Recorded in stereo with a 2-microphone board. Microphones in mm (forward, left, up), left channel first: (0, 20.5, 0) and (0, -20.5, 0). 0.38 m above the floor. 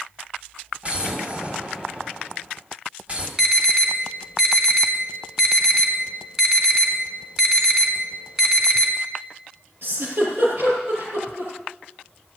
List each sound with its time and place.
0.8 s an explosion: 30° right (ahead or behind), 1.9 m
3.4 s an alarm: 15° right (ahead or behind), 3.5 m
9.8 s a giggle: 70° right (ahead or behind), 5 m